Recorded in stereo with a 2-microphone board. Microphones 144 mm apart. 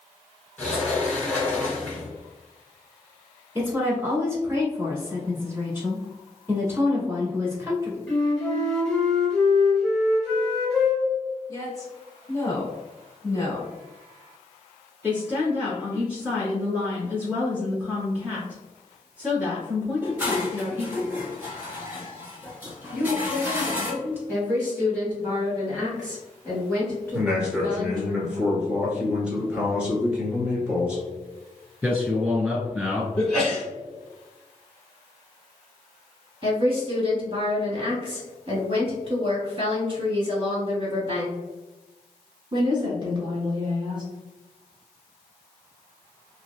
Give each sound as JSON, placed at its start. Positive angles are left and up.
{"t": 0.6, "sound": "a sliding door", "side_deg": 5, "distance_m": 1.3}
{"t": 3.5, "sound": "a woman speaking", "side_deg": -15, "distance_m": 1.1}
{"t": 8.1, "sound": "a flute", "side_deg": 0, "distance_m": 1.0}
{"t": 11.5, "sound": "a woman speaking", "side_deg": 20, "distance_m": 1.1}
{"t": 15.0, "sound": "a woman speaking", "side_deg": -10, "distance_m": 1.3}
{"t": 20.0, "sound": "dishes clattering", "side_deg": -15, "distance_m": 1.1}
{"t": 22.9, "sound": "a woman speaking", "side_deg": -15, "distance_m": 1.2}
{"t": 24.3, "sound": "a woman speaking", "side_deg": -5, "distance_m": 1.9}
{"t": 27.1, "sound": "a man speaking", "side_deg": -10, "distance_m": 1.3}
{"t": 31.8, "sound": "a man speaking", "side_deg": -5, "distance_m": 1.5}
{"t": 33.2, "sound": "a sneeze", "side_deg": 5, "distance_m": 1.4}
{"t": 36.4, "sound": "a woman speaking", "side_deg": -40, "distance_m": 1.3}
{"t": 42.5, "sound": "a woman speaking", "side_deg": -30, "distance_m": 1.2}